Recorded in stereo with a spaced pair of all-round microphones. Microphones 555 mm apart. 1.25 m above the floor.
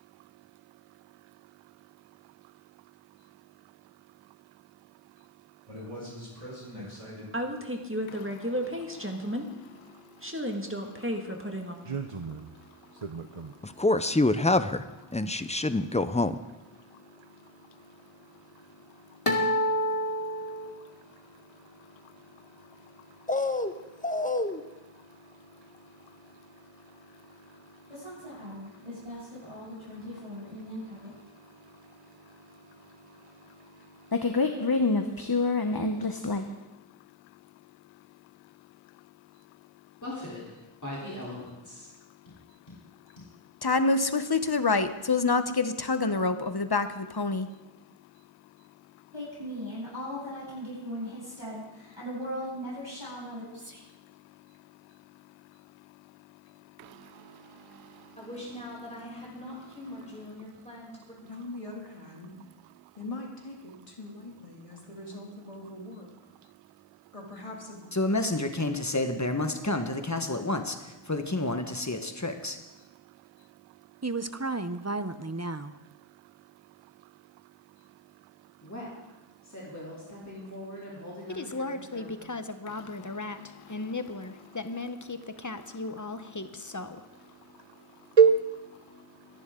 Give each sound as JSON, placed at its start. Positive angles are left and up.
{"t": 5.7, "sound": "a man speaking", "side_deg": -80, "distance_m": 5.0}
{"t": 7.3, "sound": "a woman speaking", "side_deg": -20, "distance_m": 1.8}
{"t": 11.8, "sound": "a man speaking", "side_deg": -70, "distance_m": 0.8}
{"t": 13.6, "sound": "a man speaking", "side_deg": 15, "distance_m": 0.5}
{"t": 19.3, "sound": "a guitar", "side_deg": 70, "distance_m": 1.9}
{"t": 23.3, "sound": "a bird", "side_deg": 15, "distance_m": 0.7}
{"t": 27.9, "sound": "a woman speaking", "side_deg": -90, "distance_m": 7.5}
{"t": 34.1, "sound": "a woman speaking", "side_deg": 40, "distance_m": 0.9}
{"t": 40.0, "sound": "a woman speaking", "side_deg": 30, "distance_m": 3.5}
{"t": 42.2, "sound": "tapping", "side_deg": 80, "distance_m": 9.5}
{"t": 43.6, "sound": "a woman speaking", "side_deg": 45, "distance_m": 0.8}
{"t": 49.1, "sound": "a woman speaking", "side_deg": -55, "distance_m": 9.0}
{"t": 53.5, "sound": "whispering", "side_deg": -60, "distance_m": 2.0}
{"t": 58.2, "sound": "a woman speaking", "side_deg": 10, "distance_m": 6.5}
{"t": 61.2, "sound": "a woman speaking", "side_deg": 80, "distance_m": 2.5}
{"t": 67.9, "sound": "a man speaking", "side_deg": 30, "distance_m": 1.3}
{"t": 74.0, "sound": "a woman speaking", "side_deg": -30, "distance_m": 0.7}
{"t": 78.6, "sound": "a woman speaking", "side_deg": 30, "distance_m": 3.0}
{"t": 81.3, "sound": "a woman speaking", "side_deg": 35, "distance_m": 0.9}
{"t": 88.2, "sound": "a cowbell", "side_deg": -75, "distance_m": 0.7}